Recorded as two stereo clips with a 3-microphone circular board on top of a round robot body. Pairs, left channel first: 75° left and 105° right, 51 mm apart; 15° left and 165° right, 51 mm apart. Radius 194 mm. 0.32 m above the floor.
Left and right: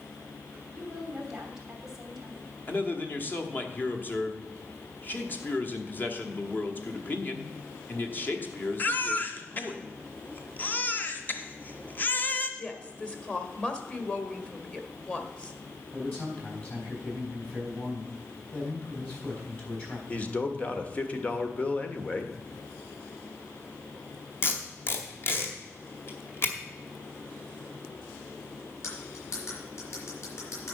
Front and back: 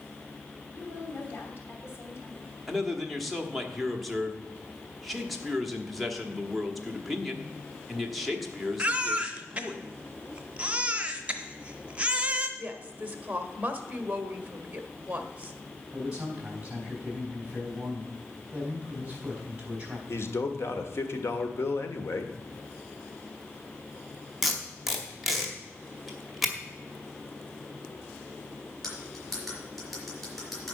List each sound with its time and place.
0.7 s a woman speaking: 25° right, 3 m
2.7 s a man speaking: 105° left, 1.8 m
8.8 s a baby crying: 130° left, 0.9 m
12.6 s a woman speaking: 135° left, 1.7 m
15.9 s a man speaking: 125° left, 5 m
20.1 s a man speaking: 20° left, 1.7 m
24.4 s tape being pulled: 110° left, 2 m
28.8 s cutlery clinking: 105° left, 4.5 m